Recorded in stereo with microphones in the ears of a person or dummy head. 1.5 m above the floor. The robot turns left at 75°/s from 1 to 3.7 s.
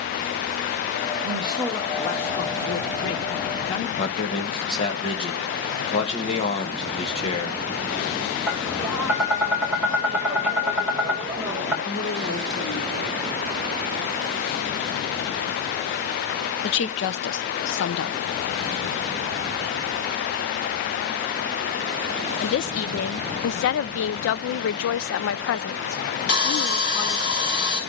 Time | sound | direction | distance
1.2 | a man speaking | 145° right | 2 m
4.0 | a man speaking | 35° left (ahead or behind) | 2 m
8.5 | tapping | 5° right (ahead or behind) | 5 m
11.8 | a woman speaking | 85° left | 5 m
16.6 | a woman speaking | 70° left (ahead or behind) | 1.1 m
22.4 | a woman speaking | 75° left (ahead or behind) | 0.6 m
26.3 | sawing | 75° left (ahead or behind) | 5.5 m